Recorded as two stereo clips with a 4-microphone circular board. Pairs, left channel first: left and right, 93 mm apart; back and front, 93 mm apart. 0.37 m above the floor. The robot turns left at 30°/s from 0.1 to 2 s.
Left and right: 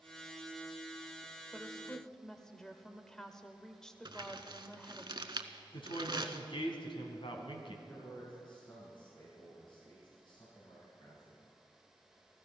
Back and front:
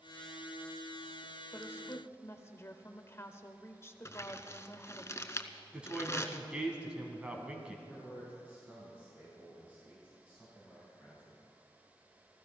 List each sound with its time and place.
1.5 s a woman speaking: straight behind, 0.9 m; by 5.0 s 165° left, 0.9 m
4.0 s crumpling: 125° right, 0.7 m
5.7 s a woman speaking: 80° left, 2.5 m
7.9 s a man speaking: 75° left, 3.5 m